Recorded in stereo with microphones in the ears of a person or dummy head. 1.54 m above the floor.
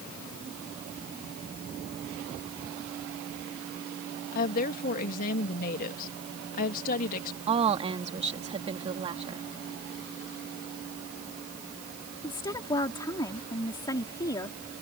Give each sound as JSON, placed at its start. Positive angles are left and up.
{"t": 4.3, "sound": "a woman speaking", "side_deg": 50}
{"t": 7.5, "sound": "a woman speaking", "side_deg": -35}
{"t": 12.2, "sound": "a woman speaking", "side_deg": 20}